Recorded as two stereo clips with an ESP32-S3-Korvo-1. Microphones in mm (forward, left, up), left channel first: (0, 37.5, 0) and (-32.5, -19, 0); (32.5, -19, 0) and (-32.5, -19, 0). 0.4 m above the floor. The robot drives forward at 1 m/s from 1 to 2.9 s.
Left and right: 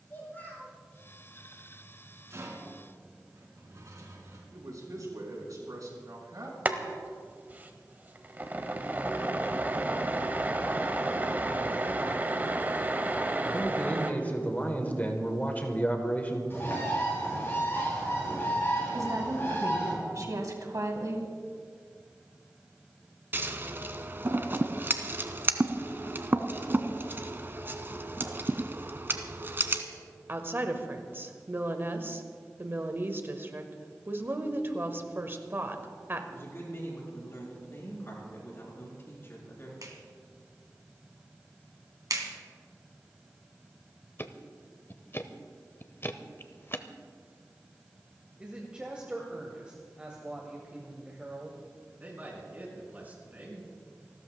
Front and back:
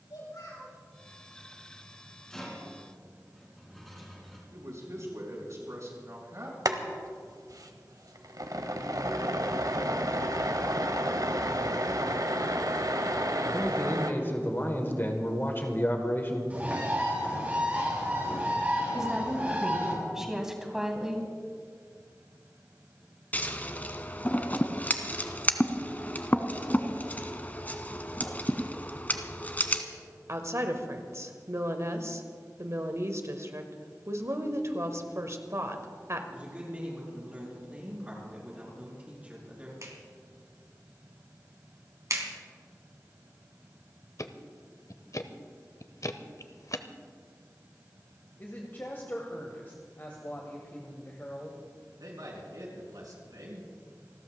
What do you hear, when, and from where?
0.1 s a child speaking: straight ahead, 7.5 m
2.3 s a rattle: 80° right, 5 m; by 4.4 s 85° right, 5 m
4.5 s a man speaking: 145° right, 5 m
6.7 s boiling: straight behind, 1.0 m
13.5 s a man speaking: 15° left, 1.7 m
16.5 s a bird: 115° left, 7 m
18.9 s a woman speaking: 100° right, 3 m
23.3 s scissors: 65° right, 0.9 m
30.3 s a woman speaking: 165° right, 1.4 m
36.3 s a man speaking: 110° left, 5.5 m
39.8 s a clap: 145° right, 2 m
44.2 s ticking: 10° left, 0.7 m
48.4 s a woman speaking: 50° right, 1.6 m
52.0 s a man speaking: 175° left, 4.5 m